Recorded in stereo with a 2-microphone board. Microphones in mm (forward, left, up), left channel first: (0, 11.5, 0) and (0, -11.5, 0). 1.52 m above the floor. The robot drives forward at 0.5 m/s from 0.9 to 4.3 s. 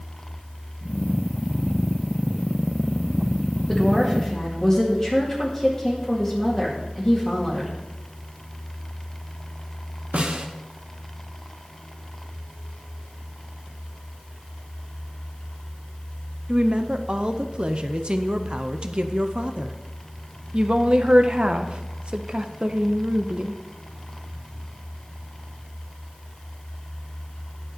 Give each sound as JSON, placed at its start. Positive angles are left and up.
{"t": 3.7, "sound": "a woman speaking", "side_deg": 25, "distance_m": 1.8}
{"t": 10.1, "sound": "a snare drum", "side_deg": -70, "distance_m": 1.2}
{"t": 16.5, "sound": "a woman speaking", "side_deg": -55, "distance_m": 0.6}
{"t": 20.5, "sound": "a woman speaking", "side_deg": -50, "distance_m": 0.7}